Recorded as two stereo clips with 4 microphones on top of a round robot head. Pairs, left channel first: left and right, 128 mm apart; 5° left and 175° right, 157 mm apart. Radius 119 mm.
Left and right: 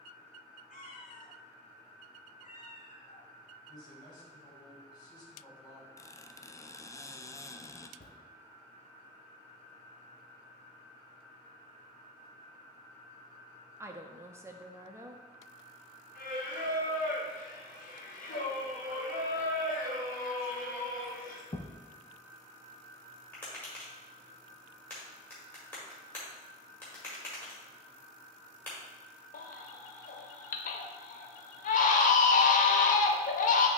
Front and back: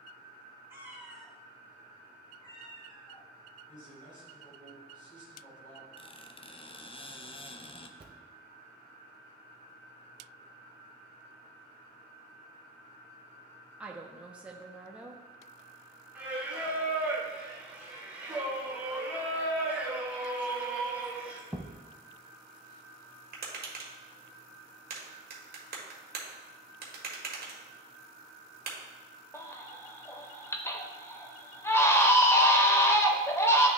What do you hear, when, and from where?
0.7 s a cat meowing: 110° left, 1.3 m; by 3.3 s 60° left, 2 m
3.7 s a man speaking: 35° left, 3 m
6.0 s a squeak: 35° left, 0.5 m
8.0 s a thud: 125° left, 0.9 m
13.8 s a woman speaking: 110° right, 0.6 m
16.1 s singing: 100° left, 1.3 m
21.5 s a thud: 80° left, 0.5 m
23.3 s tapping: 170° left, 1.4 m
29.3 s a baby crying: 75° left, 0.6 m